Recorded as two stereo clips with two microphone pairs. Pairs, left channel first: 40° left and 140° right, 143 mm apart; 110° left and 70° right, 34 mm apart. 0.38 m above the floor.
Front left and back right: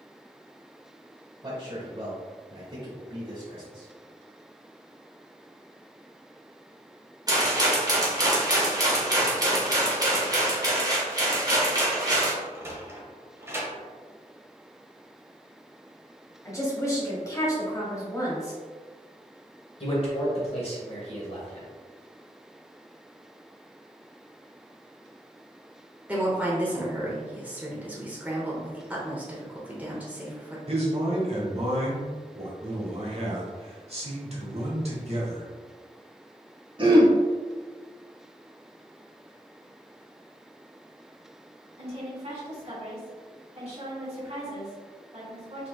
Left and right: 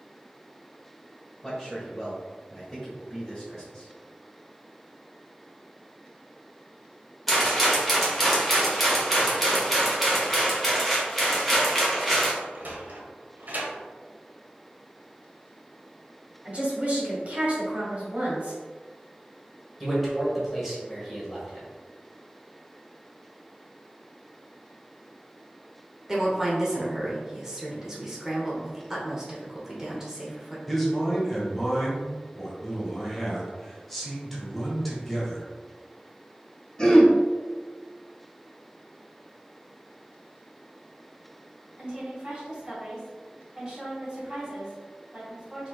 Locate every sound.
1.4 s a man speaking: 160° right, 1.0 m
7.3 s a rattle: 155° right, 1.5 m
12.4 s a sliding door: 75° right, 0.9 m
16.4 s a woman speaking: 25° right, 1.5 m
19.8 s a man speaking: 20° left, 1.6 m
26.1 s a woman speaking: 95° right, 0.9 m
30.7 s a man speaking: 160° right, 1.2 m
36.8 s throat clearing: straight behind, 0.8 m
41.8 s a woman speaking: 120° right, 1.9 m